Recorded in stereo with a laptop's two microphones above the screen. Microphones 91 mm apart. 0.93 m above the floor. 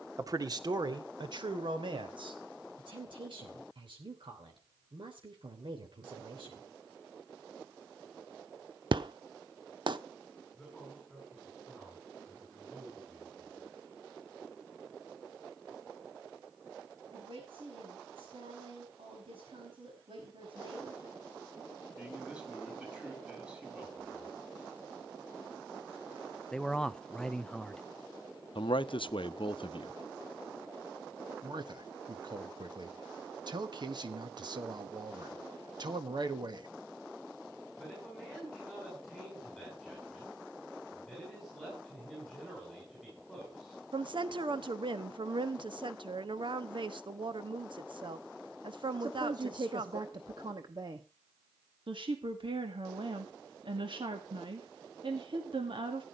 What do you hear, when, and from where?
0.2 s a man speaking: 40° right (ahead or behind), 1.6 m; by 2.4 s 65° right (ahead or behind), 3.5 m
2.8 s a woman speaking: 65° right (ahead or behind), 3 m
8.9 s an explosion: 60° right (ahead or behind), 0.8 m
10.5 s a man speaking: 5° right (ahead or behind), 7.5 m
17.1 s a woman speaking: 70° right (ahead or behind), 5.5 m
22.0 s a man speaking: 10° right (ahead or behind), 5.5 m
26.5 s a man speaking: 10° left (ahead or behind), 0.5 m
28.6 s a man speaking: 65° left (ahead or behind), 0.7 m
31.4 s a man speaking: 55° right (ahead or behind), 1.4 m
37.8 s a man speaking: 5° right (ahead or behind), 8.5 m
43.9 s a woman speaking: 60° right (ahead or behind), 1.2 m
49.0 s a woman speaking: 50° right (ahead or behind), 1.0 m
51.9 s a woman speaking: 65° right (ahead or behind), 2 m